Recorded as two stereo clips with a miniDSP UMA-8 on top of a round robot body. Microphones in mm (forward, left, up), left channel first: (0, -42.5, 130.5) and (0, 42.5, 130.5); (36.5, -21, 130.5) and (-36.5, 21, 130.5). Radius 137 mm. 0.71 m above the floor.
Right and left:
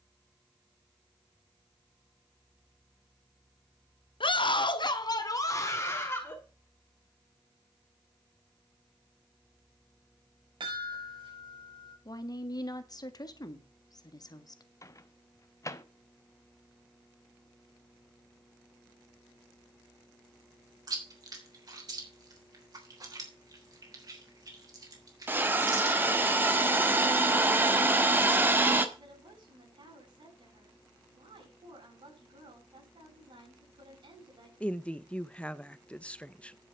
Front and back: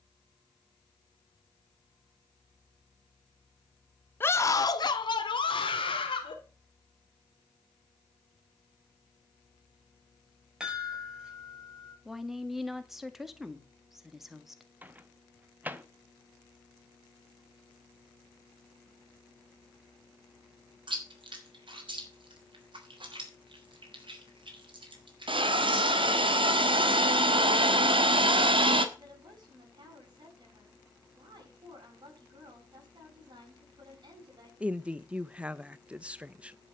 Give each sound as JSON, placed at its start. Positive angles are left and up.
{"t": 4.2, "sound": "a scream", "azimuth_deg": -95, "distance_m": 1.6}
{"t": 10.6, "sound": "a chime", "azimuth_deg": 70, "distance_m": 6.5}
{"t": 12.1, "sound": "a woman speaking", "azimuth_deg": -125, "distance_m": 1.8}
{"t": 14.8, "sound": "a microwave", "azimuth_deg": -140, "distance_m": 1.0}
{"t": 20.9, "sound": "chewing", "azimuth_deg": 130, "distance_m": 3.5}
{"t": 25.3, "sound": "a hiss", "azimuth_deg": 155, "distance_m": 1.6}
{"t": 28.9, "sound": "a woman speaking", "azimuth_deg": 115, "distance_m": 7.5}
{"t": 34.6, "sound": "a woman speaking", "azimuth_deg": -150, "distance_m": 0.8}